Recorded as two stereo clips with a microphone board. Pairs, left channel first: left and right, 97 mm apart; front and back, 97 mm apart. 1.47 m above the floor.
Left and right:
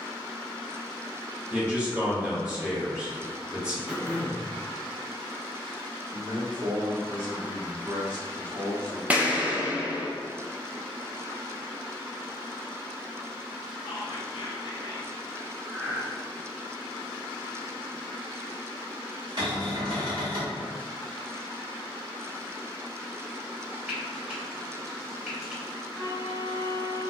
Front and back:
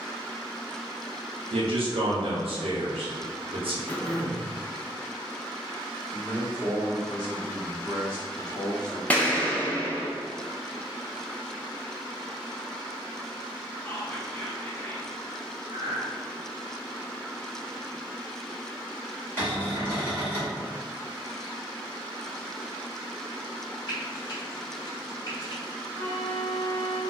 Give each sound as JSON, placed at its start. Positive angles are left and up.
{"t": 1.5, "sound": "a man speaking", "azimuth_deg": -170, "distance_m": 0.5}
{"t": 3.9, "sound": "throat clearing", "azimuth_deg": -30, "distance_m": 0.7}
{"t": 6.1, "sound": "a man speaking", "azimuth_deg": -50, "distance_m": 1.3}
{"t": 9.1, "sound": "an explosion", "azimuth_deg": -45, "distance_m": 0.6}
{"t": 13.8, "sound": "whispering", "azimuth_deg": 70, "distance_m": 1.1}
{"t": 15.7, "sound": "breathing", "azimuth_deg": -170, "distance_m": 0.6}
{"t": 19.4, "sound": "a cupboard door", "azimuth_deg": -60, "distance_m": 1.6}
{"t": 23.9, "sound": "frying", "azimuth_deg": -20, "distance_m": 1.8}
{"t": 25.9, "sound": "a flute", "azimuth_deg": 70, "distance_m": 1.3}